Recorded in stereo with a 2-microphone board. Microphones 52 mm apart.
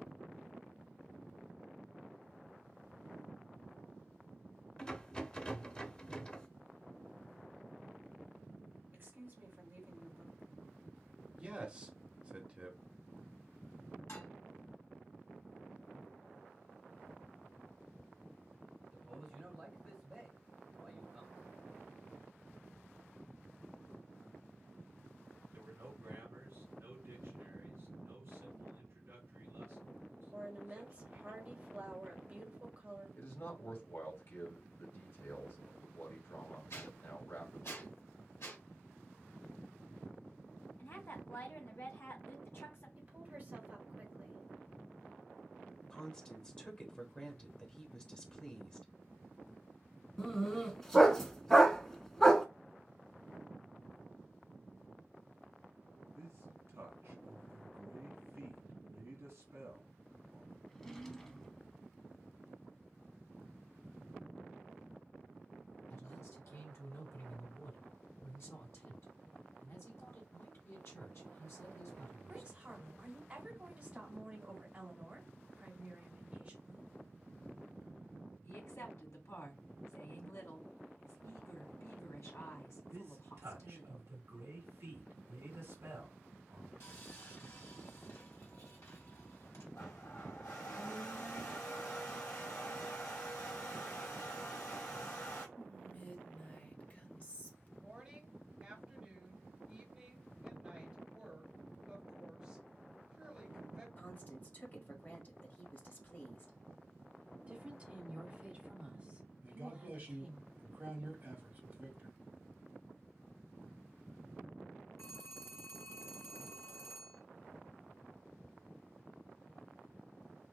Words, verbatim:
Excuse me for leaving your book. Yes, said Tip. Suppose you don't like this bay. Why you come? There were no grammars, no dictionaries, no simple introductory lessons. Or an immense hardy flower of beautiful color. It is not worthwhile to give the details of the bloody drama now rapidly. And have that blighter in the red hat loot the trucks up and pulled herself up quickly. Constance took it for granted that he was displeased. Spell. At last he came to an opening in the wood where he saw a tent, and as he thought it might be a church, he said his buttons. Grace Harlow, are you ever going to stop mourning over Eleanor? Cried Miriam impatiently. He accepted the part, saying little, his eager, feverish eyes full this of hostility. Touch of the gray feet made a spell. Midnight comes. Morning, afternoon, evening, and night were, of course, purely conventional. Constance took it for granted that he was displeased. Different in your fate from us. May God bless you and crown your efforts with victory.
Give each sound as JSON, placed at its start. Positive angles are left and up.
{"t": 4.8, "sound": "a rattle", "side_deg": 20, "distance_m": 0.6}
{"t": 8.9, "sound": "a woman speaking", "side_deg": -40, "distance_m": 2.0}
{"t": 11.4, "sound": "a man speaking", "side_deg": -20, "distance_m": 1.0}
{"t": 14.1, "sound": "dishes clattering", "side_deg": 70, "distance_m": 2.5}
{"t": 18.9, "sound": "a man speaking", "side_deg": -10, "distance_m": 1.7}
{"t": 25.5, "sound": "a man speaking", "side_deg": -55, "distance_m": 3.0}
{"t": 30.3, "sound": "a woman speaking", "side_deg": -25, "distance_m": 1.4}
{"t": 33.2, "sound": "a man speaking", "side_deg": 50, "distance_m": 1.9}
{"t": 36.7, "sound": "a whoosh", "side_deg": 65, "distance_m": 2.5}
{"t": 40.8, "sound": "a woman speaking", "side_deg": 50, "distance_m": 1.8}
{"t": 43.0, "sound": "a woman speaking", "side_deg": -35, "distance_m": 1.9}
{"t": 45.9, "sound": "a woman speaking", "side_deg": 20, "distance_m": 1.3}
{"t": 50.2, "sound": "a dog barking", "side_deg": 5, "distance_m": 1.0}
{"t": 56.1, "sound": "a man speaking", "side_deg": -60, "distance_m": 2.5}
{"t": 60.7, "sound": "a drawer", "side_deg": 10, "distance_m": 0.8}
{"t": 65.9, "sound": "a man speaking", "side_deg": 65, "distance_m": 3.0}
{"t": 72.3, "sound": "a woman speaking", "side_deg": -20, "distance_m": 2.0}
{"t": 78.4, "sound": "a woman speaking", "side_deg": 60, "distance_m": 2.0}
{"t": 82.9, "sound": "a man speaking", "side_deg": -50, "distance_m": 3.0}
{"t": 86.8, "sound": "sawing", "side_deg": 60, "distance_m": 2.5}
{"t": 89.8, "sound": "a blender", "side_deg": 90, "distance_m": 3.0}
{"t": 95.6, "sound": "whispering", "side_deg": 35, "distance_m": 1.4}
{"t": 97.8, "sound": "a woman speaking", "side_deg": -15, "distance_m": 1.7}
{"t": 104.0, "sound": "a woman speaking", "side_deg": 40, "distance_m": 1.6}
{"t": 107.5, "sound": "a woman speaking", "side_deg": -25, "distance_m": 1.7}
{"t": 109.4, "sound": "a man speaking", "side_deg": -35, "distance_m": 1.5}
{"t": 115.0, "sound": "a phone ringing", "side_deg": 60, "distance_m": 1.4}